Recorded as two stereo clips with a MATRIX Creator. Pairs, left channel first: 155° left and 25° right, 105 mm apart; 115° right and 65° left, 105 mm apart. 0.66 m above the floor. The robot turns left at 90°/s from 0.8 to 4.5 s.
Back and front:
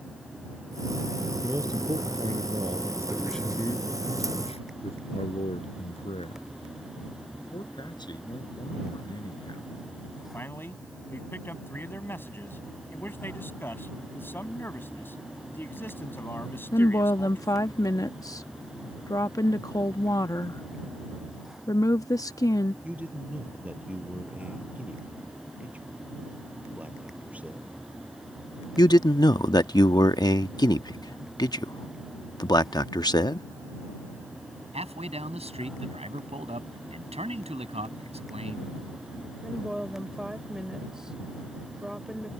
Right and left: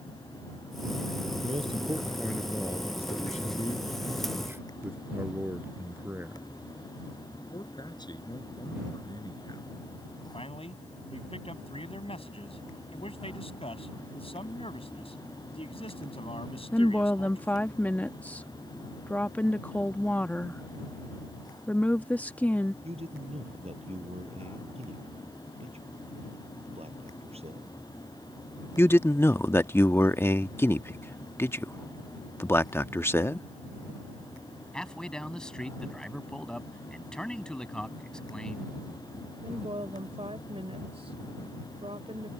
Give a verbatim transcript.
The most important part of all is that we should lead with our Lord in prayer. Poor Patsy, no wonder anyhow. Finally, we picked up three of their messages in which they discussed with some nervousness the existence of our mysterious... Then boil them five minutes. Drop into cold water. Remove the skin. You didn't know that you were a You didn't know that you were a guinea pig, did you? The Black Doctor said. Halfway down the street, the driver pulled up and, turning to Lecoq, exclaimed, Then boil them five minutes. Drop into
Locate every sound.
1.4 s a man speaking: 55° left; by 6.5 s 135° left
7.5 s a man speaking: 160° right
10.3 s a man speaking: 135° right
16.7 s a woman speaking: straight behind
22.8 s a man speaking: 55° left
28.8 s a man speaking: 170° right
34.7 s a man speaking: 30° right
39.4 s a woman speaking: 60° left